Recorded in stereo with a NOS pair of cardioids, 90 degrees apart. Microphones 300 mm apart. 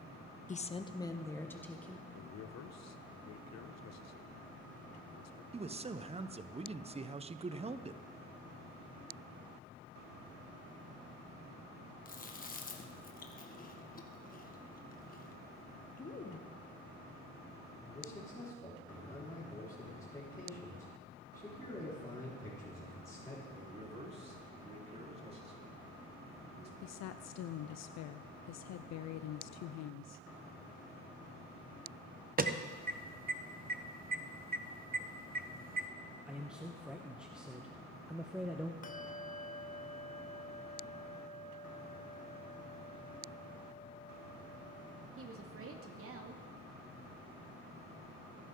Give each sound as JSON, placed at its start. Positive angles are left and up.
{"t": 0.5, "sound": "a woman speaking", "azimuth_deg": 25, "distance_m": 0.8}
{"t": 2.1, "sound": "a man speaking", "azimuth_deg": 65, "distance_m": 1.1}
{"t": 5.5, "sound": "a man speaking", "azimuth_deg": -20, "distance_m": 0.8}
{"t": 12.1, "sound": "chewing", "azimuth_deg": 30, "distance_m": 1.7}
{"t": 17.8, "sound": "a man speaking", "azimuth_deg": 10, "distance_m": 5.0}
{"t": 23.5, "sound": "a man speaking", "azimuth_deg": -20, "distance_m": 4.0}
{"t": 26.8, "sound": "a woman speaking", "azimuth_deg": 65, "distance_m": 0.6}
{"t": 32.4, "sound": "an alarm", "azimuth_deg": -30, "distance_m": 1.1}
{"t": 36.3, "sound": "a man speaking", "azimuth_deg": -5, "distance_m": 1.2}
{"t": 38.8, "sound": "a bell", "azimuth_deg": 30, "distance_m": 1.1}
{"t": 45.2, "sound": "a woman speaking", "azimuth_deg": -50, "distance_m": 2.5}